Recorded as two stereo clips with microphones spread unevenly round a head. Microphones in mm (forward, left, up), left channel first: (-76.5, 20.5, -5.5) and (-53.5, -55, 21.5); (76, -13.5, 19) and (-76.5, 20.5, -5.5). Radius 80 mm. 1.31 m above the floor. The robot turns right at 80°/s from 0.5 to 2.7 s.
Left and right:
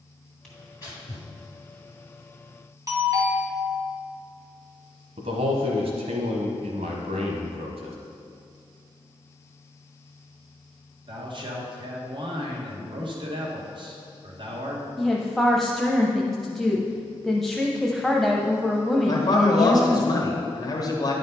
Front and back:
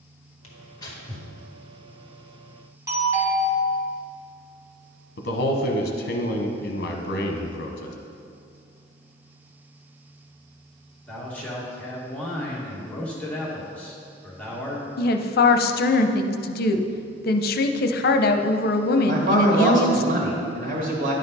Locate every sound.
0.4 s tearing paper: 10° left, 1.4 m; by 1.3 s 70° left, 1.4 m
2.9 s a doorbell: 125° right, 2.0 m
5.2 s a man speaking: 40° right, 1.1 m
11.1 s a man speaking: 95° right, 1.7 m
15.0 s a woman speaking: 20° left, 0.5 m
19.1 s a man speaking: 135° left, 1.7 m